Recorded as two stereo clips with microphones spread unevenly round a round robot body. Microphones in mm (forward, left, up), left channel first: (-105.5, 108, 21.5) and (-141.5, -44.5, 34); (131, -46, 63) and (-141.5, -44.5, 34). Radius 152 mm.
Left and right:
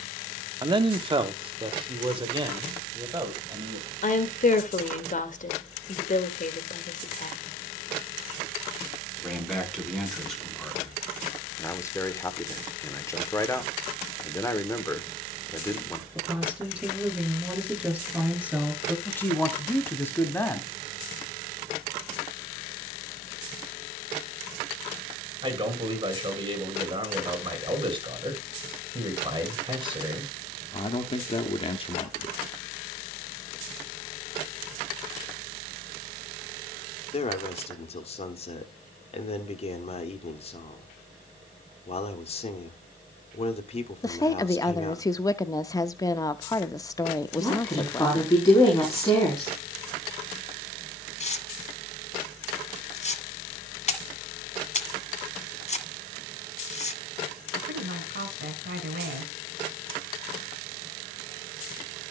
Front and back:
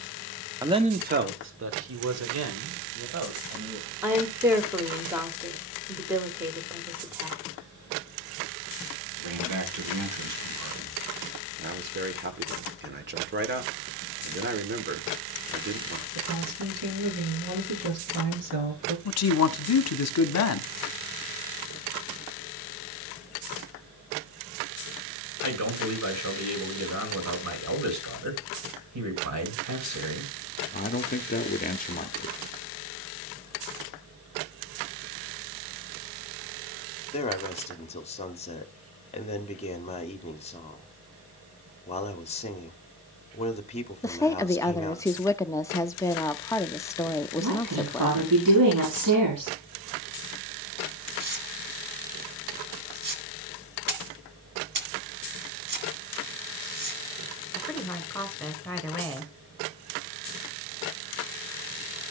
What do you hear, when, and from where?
0.6 s a man speaking: 130° right, 0.9 m; by 3.9 s 165° right, 3.5 m
4.0 s a woman speaking: 100° left, 1.9 m
9.2 s a man speaking: 165° left, 6.5 m
11.6 s a man speaking: 140° left, 1.9 m
16.1 s a woman speaking: 175° left, 7.5 m
19.1 s a man speaking: 5° left, 1.0 m
25.4 s a man speaking: 165° right, 7 m
30.7 s a man speaking: 55° left, 0.9 m
37.1 s a man speaking: 65° left, 1.4 m
44.0 s a woman speaking: 80° left, 0.7 m
47.4 s a woman speaking: 145° left, 5 m
51.2 s tearing paper: 120° left, 2 m
57.5 s a woman speaking: 85° right, 2.5 m